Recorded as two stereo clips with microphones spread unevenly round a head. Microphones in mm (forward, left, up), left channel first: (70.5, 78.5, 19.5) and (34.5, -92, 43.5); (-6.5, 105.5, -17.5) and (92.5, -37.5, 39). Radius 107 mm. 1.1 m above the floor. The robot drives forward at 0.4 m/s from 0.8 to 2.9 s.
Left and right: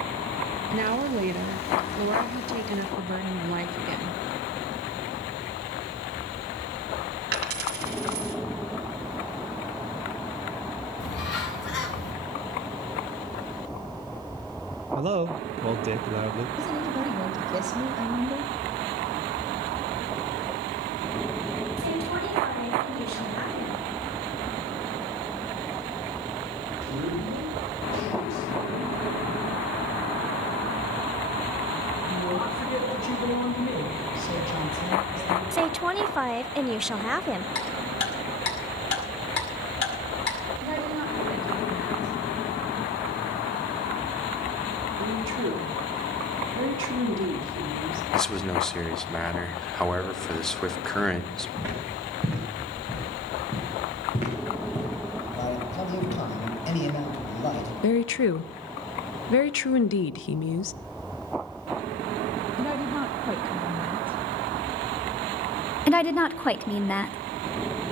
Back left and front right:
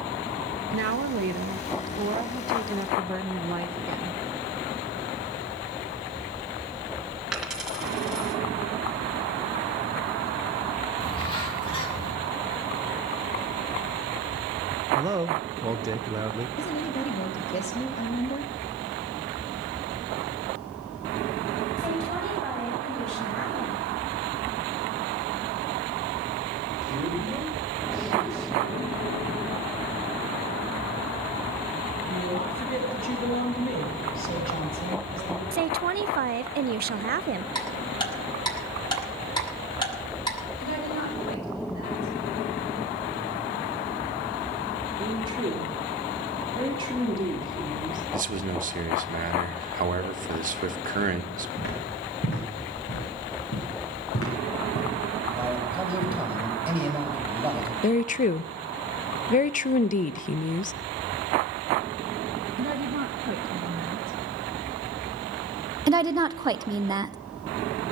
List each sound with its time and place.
0.7 s a woman speaking: 70° right, 0.7 m; by 4.2 s 145° right, 1.0 m
7.3 s a dropped coin: 130° right, 1.7 m
11.0 s a bird: 60° left, 5 m
14.9 s a man speaking: 140° right, 0.5 m
16.6 s a woman speaking: 175° right, 1.6 m
21.8 s a woman speaking: 150° right, 7.5 m
26.8 s a man speaking: 145° right, 4 m
32.1 s a woman speaking: 85° left, 8 m
35.5 s a woman speaking: 15° right, 0.5 m
37.5 s ticking: 60° left, 7 m
40.6 s a woman speaking: 170° left, 8 m
45.0 s a woman speaking: 130° right, 2.5 m
48.1 s a man speaking: 5° right, 1.5 m
51.6 s footsteps: straight behind, 7 m; by 56.2 s 110° left, 5.5 m
55.3 s a man speaking: 25° left, 5 m
57.8 s a woman speaking: 80° left, 0.6 m
62.6 s a woman speaking: 15° right, 1.0 m
65.9 s a woman speaking: 25° left, 0.6 m